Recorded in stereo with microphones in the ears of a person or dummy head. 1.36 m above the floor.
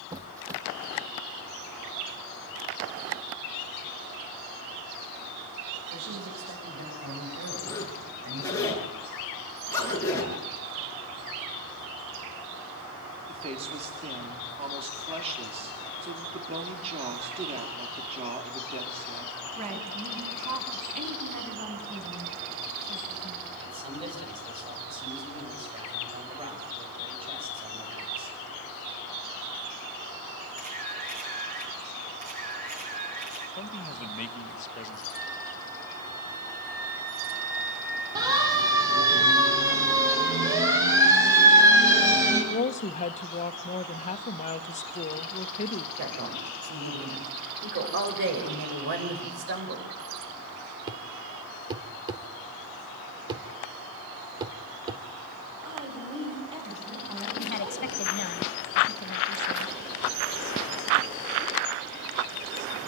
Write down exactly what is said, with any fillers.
The face was thin, almost fleshless, so that the bony jaw stood out like the jaw of a death snake. Right. Anything that is on the table. Some lizards, this one. Some humans scratching on the ground with their chests on their backs. Something has been making its presence. Who had to walk more than half a mile to school were pitied. We go all day and maybe one stumble. I had expected none.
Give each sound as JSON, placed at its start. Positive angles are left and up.
{"t": 0.1, "sound": "a squeak", "side_deg": -15, "distance_m": 1.3}
{"t": 5.9, "sound": "a man speaking", "side_deg": -70, "distance_m": 8.0}
{"t": 7.6, "sound": "a zipper", "side_deg": 15, "distance_m": 7.5}
{"t": 13.3, "sound": "a man speaking", "side_deg": -30, "distance_m": 4.0}
{"t": 19.6, "sound": "a woman speaking", "side_deg": -40, "distance_m": 8.0}
{"t": 23.6, "sound": "a man speaking", "side_deg": -25, "distance_m": 7.0}
{"t": 30.6, "sound": "a camera shutter", "side_deg": -40, "distance_m": 8.0}
{"t": 33.6, "sound": "a man speaking", "side_deg": 40, "distance_m": 1.5}
{"t": 35.1, "sound": "a flute", "side_deg": -15, "distance_m": 5.5}
{"t": 38.1, "sound": "a siren", "side_deg": -20, "distance_m": 5.0}
{"t": 42.5, "sound": "a woman speaking", "side_deg": 30, "distance_m": 1.4}
{"t": 46.0, "sound": "a woman speaking", "side_deg": -60, "distance_m": 7.0}
{"t": 50.9, "sound": "a thud", "side_deg": -25, "distance_m": 1.1}
{"t": 55.6, "sound": "a woman speaking", "side_deg": -25, "distance_m": 9.5}
{"t": 57.4, "sound": "a woman speaking", "side_deg": 45, "distance_m": 1.8}